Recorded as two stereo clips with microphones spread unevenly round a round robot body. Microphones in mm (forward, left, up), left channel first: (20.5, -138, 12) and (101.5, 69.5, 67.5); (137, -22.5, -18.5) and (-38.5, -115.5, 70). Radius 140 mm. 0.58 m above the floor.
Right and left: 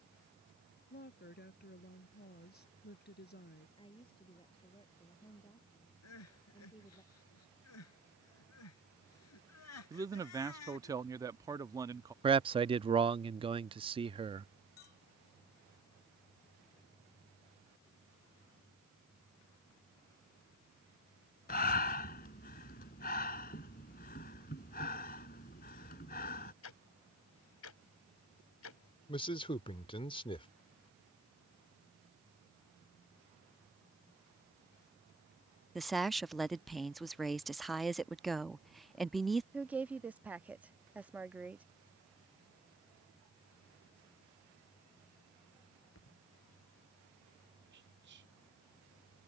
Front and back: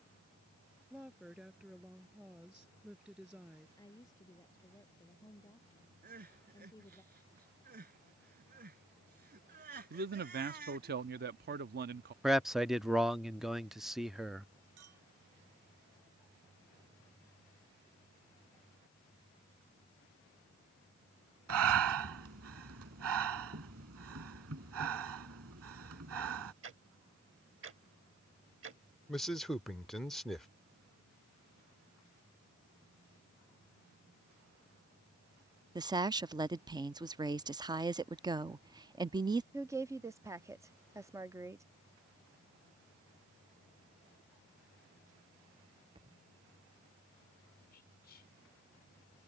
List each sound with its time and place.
0.9 s a woman speaking: 65° right
3.8 s a woman speaking: 45° right
6.0 s crying: 110° right
9.9 s a man speaking: 155° left
12.2 s a man speaking: 5° right
14.8 s a clink: 160° right
21.5 s breathing: 175° right
26.6 s ticking: 125° right
29.1 s a man speaking: 50° right
35.8 s a woman speaking: 50° right
39.5 s a woman speaking: 35° right
46.0 s a thud: 85° right
47.7 s whispering: 25° left